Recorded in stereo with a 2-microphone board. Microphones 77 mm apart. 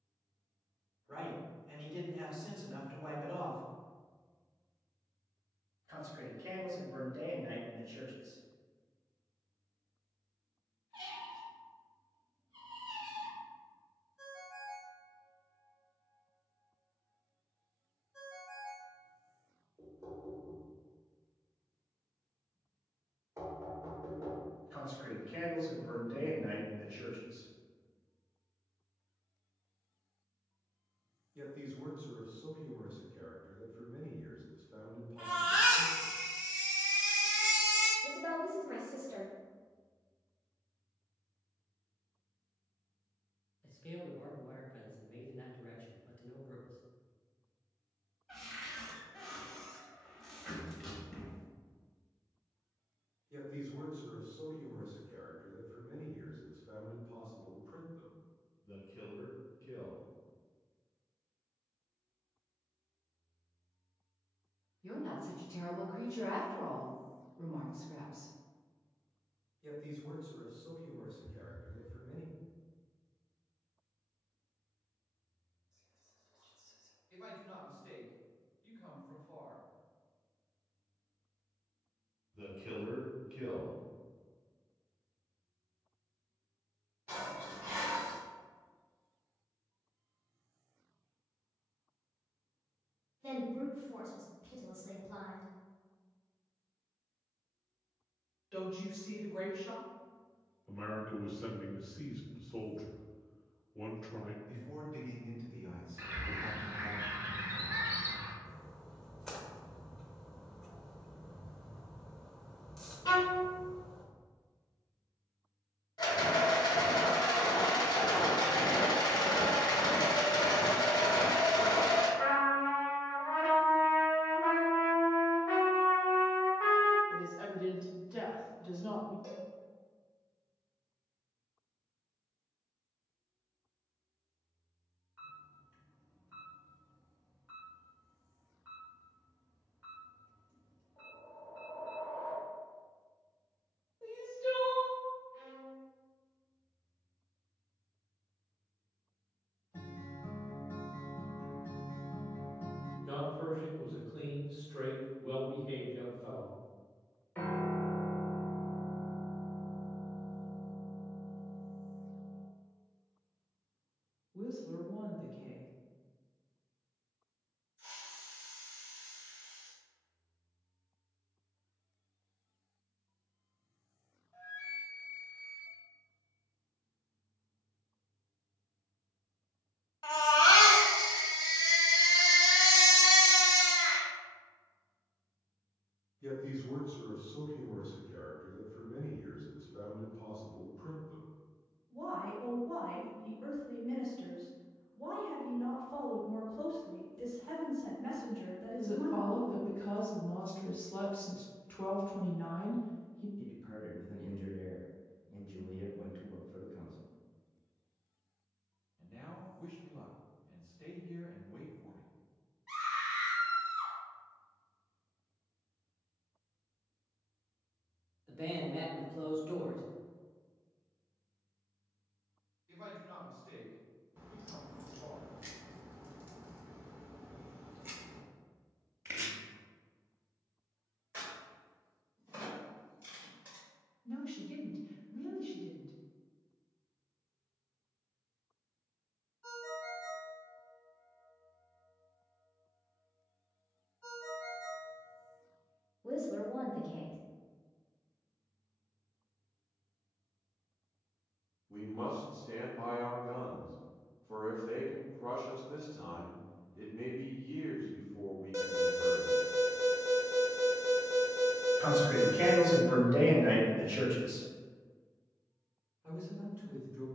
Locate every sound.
1.1 s a man speaking: 10° right (ahead or behind), 1.4 m
5.9 s a man speaking: 50° right (ahead or behind), 1.2 m
10.9 s a squeak: 75° right (ahead or behind), 0.9 m
14.2 s a ringtone: 10° right (ahead or behind), 1.0 m
19.8 s knocking: 40° right (ahead or behind), 0.6 m
24.7 s a man speaking: 5° right (ahead or behind), 2.0 m
31.4 s a man speaking: 20° right (ahead or behind), 0.7 m
35.2 s a baby crying: 15° right (ahead or behind), 1.5 m
38.0 s a woman speaking: 40° right (ahead or behind), 1.7 m
43.6 s a man speaking: 20° left (ahead or behind), 0.8 m
48.3 s a cupboard door: 5° left (ahead or behind), 0.7 m
53.3 s a man speaking: 25° right (ahead or behind), 1.4 m
58.6 s a man speaking: 40° left (ahead or behind), 1.5 m
64.8 s a woman speaking: centre (ahead or behind), 1.4 m
69.6 s a man speaking: centre (ahead or behind), 1.5 m
71.2 s a phone buzzing: 20° right (ahead or behind), 1.8 m
75.7 s whispering: 10° right (ahead or behind), 1.2 m
77.1 s a man speaking: 20° left (ahead or behind), 1.5 m
82.3 s a man speaking: 10° right (ahead or behind), 1.2 m
87.1 s dishes clattering: 25° right (ahead or behind), 1.9 m
93.2 s a woman speaking: 35° right (ahead or behind), 1.2 m
98.5 s a woman speaking: centre (ahead or behind), 1.7 m
100.7 s a man speaking: 5° left (ahead or behind), 0.9 m
104.5 s a man speaking: 25° right (ahead or behind), 1.9 m
106.0 s a bird: 35° right (ahead or behind), 0.5 m
108.5 s a splash: 5° left (ahead or behind), 0.7 m
113.0 s a violin: 70° left (ahead or behind), 0.8 m
116.0 s a rattle: 70° left (ahead or behind), 0.9 m
122.2 s a trumpet: 30° left (ahead or behind), 1.3 m
127.1 s a woman speaking: 15° right (ahead or behind), 1.5 m
129.2 s a cowbell: 55° right (ahead or behind), 1.2 m
135.2 s a camera shutter: 25° right (ahead or behind), 1.3 m
141.0 s a whoosh: 35° left (ahead or behind), 1.1 m
144.0 s crying: 15° left (ahead or behind), 0.9 m
145.3 s a violin: 50° right (ahead or behind), 0.9 m
149.7 s a guitar: 30° left (ahead or behind), 0.6 m
153.1 s a man speaking: 5° left (ahead or behind), 1.4 m
157.3 s a piano: 20° left (ahead or behind), 0.9 m
164.3 s a woman speaking: 5° right (ahead or behind), 0.9 m
167.8 s a hiss: 25° right (ahead or behind), 1.6 m
174.3 s a flute: 30° left (ahead or behind), 0.5 m
180.0 s a baby crying: 75° left (ahead or behind), 0.7 m
186.2 s a man speaking: 25° left (ahead or behind), 1.4 m
191.9 s a woman speaking: 5° left (ahead or behind), 1.0 m
198.8 s a woman speaking: 25° left (ahead or behind), 0.8 m
203.4 s a man speaking: 10° left (ahead or behind), 1.0 m
209.0 s a man speaking: 10° left (ahead or behind), 1.0 m
212.7 s a scream: 5° right (ahead or behind), 1.6 m
218.3 s a man speaking: 30° right (ahead or behind), 0.9 m
222.7 s a man speaking: 35° right (ahead or behind), 1.6 m
224.2 s a crack: 30° right (ahead or behind), 0.5 m
229.1 s chopping: 35° right (ahead or behind), 0.6 m
231.1 s a crack: 25° right (ahead or behind), 1.8 m
234.1 s a woman speaking: 10° left (ahead or behind), 0.9 m
239.4 s a ringtone: 15° left (ahead or behind), 1.6 m
246.0 s a woman speaking: 10° right (ahead or behind), 0.9 m
251.7 s a man speaking: 35° right (ahead or behind), 2.0 m
258.5 s an alarm: 40° right (ahead or behind), 0.8 m
261.8 s a man speaking: 35° right (ahead or behind), 1.3 m
266.0 s a man speaking: 25° right (ahead or behind), 1.4 m